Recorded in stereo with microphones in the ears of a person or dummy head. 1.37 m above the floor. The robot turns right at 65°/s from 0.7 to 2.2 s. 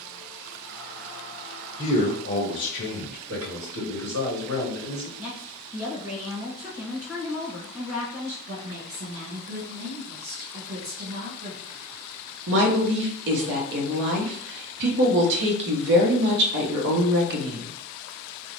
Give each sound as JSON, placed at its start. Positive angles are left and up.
{"t": 1.8, "sound": "a man speaking", "side_deg": 25, "distance_m": 0.6}
{"t": 3.3, "sound": "a man speaking", "side_deg": -65, "distance_m": 1.2}
{"t": 5.2, "sound": "a woman speaking", "side_deg": -10, "distance_m": 1.5}
{"t": 8.5, "sound": "a woman speaking", "side_deg": -80, "distance_m": 1.0}
{"t": 12.5, "sound": "a woman speaking", "side_deg": -65, "distance_m": 0.9}